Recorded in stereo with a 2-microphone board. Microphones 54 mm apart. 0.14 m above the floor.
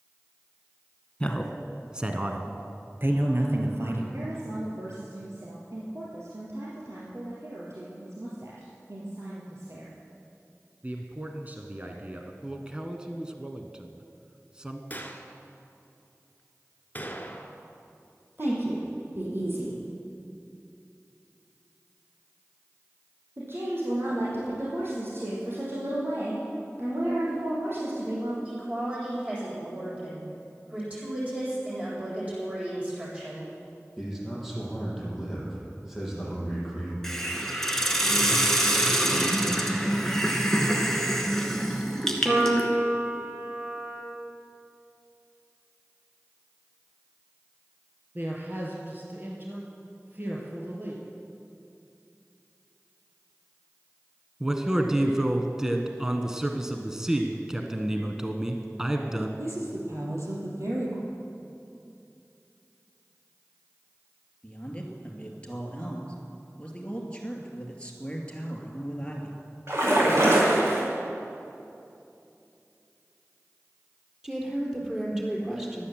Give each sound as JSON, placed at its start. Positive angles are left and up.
{"t": 1.2, "sound": "a man speaking", "side_deg": 20, "distance_m": 1.2}
{"t": 4.1, "sound": "a woman speaking", "side_deg": -60, "distance_m": 3.0}
{"t": 10.8, "sound": "a man speaking", "side_deg": -30, "distance_m": 1.2}
{"t": 12.4, "sound": "a man speaking", "side_deg": -15, "distance_m": 1.3}
{"t": 14.9, "sound": "a gunshot", "side_deg": 30, "distance_m": 1.5}
{"t": 18.4, "sound": "a woman speaking", "side_deg": -40, "distance_m": 4.5}
{"t": 23.4, "sound": "a woman speaking", "side_deg": -45, "distance_m": 5.0}
{"t": 28.4, "sound": "a woman speaking", "side_deg": -25, "distance_m": 7.5}
{"t": 34.0, "sound": "a man speaking", "side_deg": -5, "distance_m": 6.0}
{"t": 37.0, "sound": "a hiss", "side_deg": 10, "distance_m": 1.9}
{"t": 42.2, "sound": "a piano", "side_deg": -40, "distance_m": 4.0}
{"t": 48.1, "sound": "a man speaking", "side_deg": -35, "distance_m": 2.5}
{"t": 54.4, "sound": "a man speaking", "side_deg": -10, "distance_m": 1.2}
{"t": 59.4, "sound": "a woman speaking", "side_deg": -65, "distance_m": 4.0}
{"t": 64.4, "sound": "a man speaking", "side_deg": 20, "distance_m": 2.5}
{"t": 69.7, "sound": "a splash", "side_deg": -55, "distance_m": 5.0}
{"t": 74.2, "sound": "a woman speaking", "side_deg": -10, "distance_m": 3.5}